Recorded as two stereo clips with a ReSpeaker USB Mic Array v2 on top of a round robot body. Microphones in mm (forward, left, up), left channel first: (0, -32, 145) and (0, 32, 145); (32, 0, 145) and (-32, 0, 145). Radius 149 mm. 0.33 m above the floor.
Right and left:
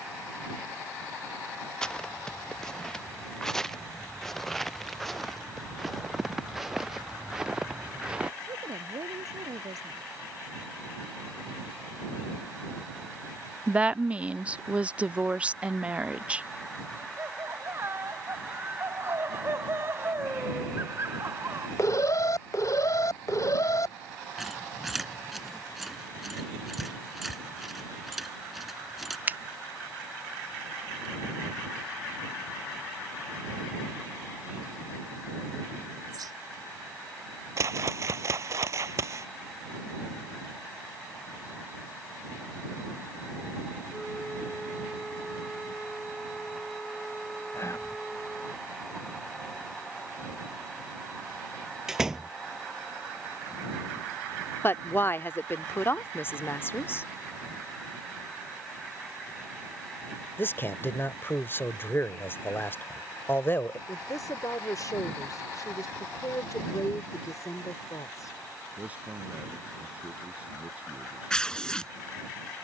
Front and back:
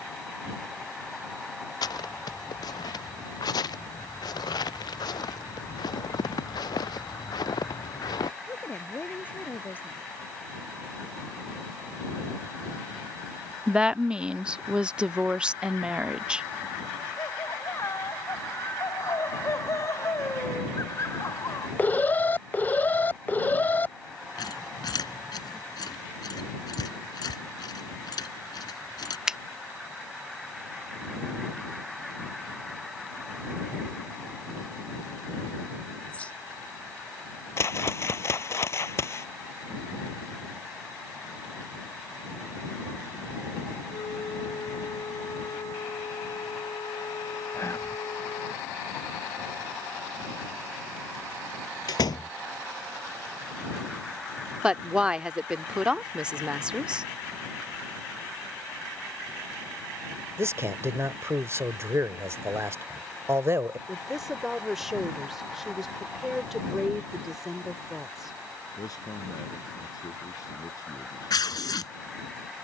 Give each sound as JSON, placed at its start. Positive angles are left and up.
{"t": 1.8, "sound": "footsteps", "azimuth_deg": -10}
{"t": 8.5, "sound": "a woman speaking", "azimuth_deg": 60}
{"t": 13.7, "sound": "a woman speaking", "azimuth_deg": 130}
{"t": 17.2, "sound": "laughter", "azimuth_deg": 40}
{"t": 21.8, "sound": "an alarm", "azimuth_deg": -60}
{"t": 24.4, "sound": "a squeak", "azimuth_deg": 0}
{"t": 29.3, "sound": "a finger snap", "azimuth_deg": 110}
{"t": 36.1, "sound": "a bird", "azimuth_deg": 70}
{"t": 37.6, "sound": "a whoosh", "azimuth_deg": 45}
{"t": 43.9, "sound": "a flute", "azimuth_deg": -5}
{"t": 47.5, "sound": "whispering", "azimuth_deg": -45}
{"t": 51.9, "sound": "a door slam", "azimuth_deg": 10}
{"t": 54.6, "sound": "a woman speaking", "azimuth_deg": -115}
{"t": 60.4, "sound": "a man speaking", "azimuth_deg": -140}
{"t": 63.9, "sound": "a woman speaking", "azimuth_deg": -95}
{"t": 68.8, "sound": "a man speaking", "azimuth_deg": 25}
{"t": 71.3, "sound": "tearing paper", "azimuth_deg": -10}